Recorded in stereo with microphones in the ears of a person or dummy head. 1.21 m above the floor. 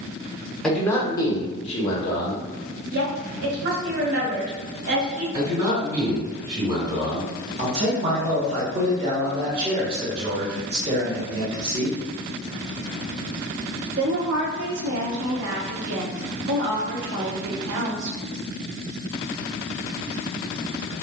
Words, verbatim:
I do not mean, she went on. Yes, it must be remembered. And she... I do not mean, she went on. I'll take my oath if I put it down on that chair, said George, staring at the empty seat. Then the hard-faced man came back again and offered twenty-three pounds.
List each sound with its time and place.
0.6 s a man speaking: 5° left (ahead or behind), 1.1 m; by 2.4 s 55° left (ahead or behind), 1.3 m
2.9 s a woman speaking: 55° right (ahead or behind), 1.5 m
5.3 s a man speaking: 40° right (ahead or behind), 1.7 m
7.6 s a man speaking: 40° right (ahead or behind), 0.9 m
14.0 s a woman speaking: 70° right (ahead or behind), 0.7 m